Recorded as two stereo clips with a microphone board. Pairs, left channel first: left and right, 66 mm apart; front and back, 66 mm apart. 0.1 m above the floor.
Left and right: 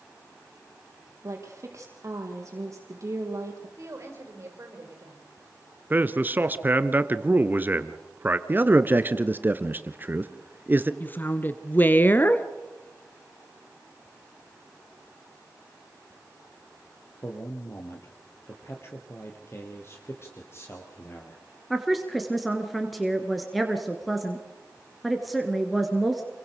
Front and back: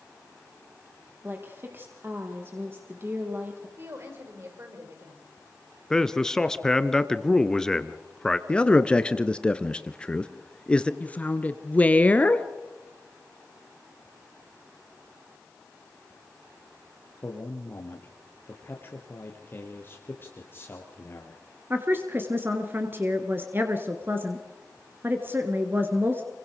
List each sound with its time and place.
1.2 s a woman speaking: 125° right, 4.5 m
3.8 s a woman speaking: 135° right, 8 m
5.9 s a man speaking: 75° right, 1.1 m
8.5 s a man speaking: 65° right, 1.3 m
11.0 s a woman speaking: 50° left, 1.3 m
17.2 s a man speaking: 50° left, 2.5 m
21.7 s a woman speaking: straight behind, 1.8 m